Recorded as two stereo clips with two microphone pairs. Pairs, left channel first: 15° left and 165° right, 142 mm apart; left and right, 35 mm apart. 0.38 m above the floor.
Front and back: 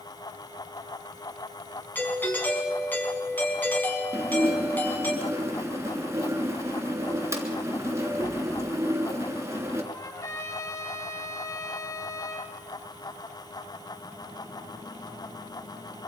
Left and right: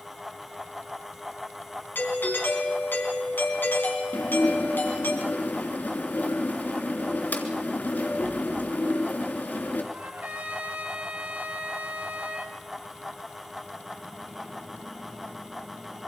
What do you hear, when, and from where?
1.9 s a doorbell: 90° left, 5 m
4.1 s dishes clattering: 125° left, 3 m
9.9 s a trumpet: 55° right, 2.5 m